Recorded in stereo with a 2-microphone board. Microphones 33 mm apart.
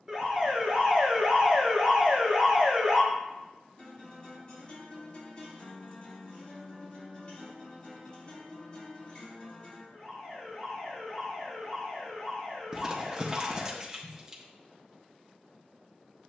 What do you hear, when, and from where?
0.1 s an alarm: 20° right (ahead or behind), 1.3 m
3.8 s a guitar: 35° left (ahead or behind), 2.5 m
9.9 s an alarm: 10° left (ahead or behind), 2 m
12.7 s crumpling: 20° right (ahead or behind), 0.7 m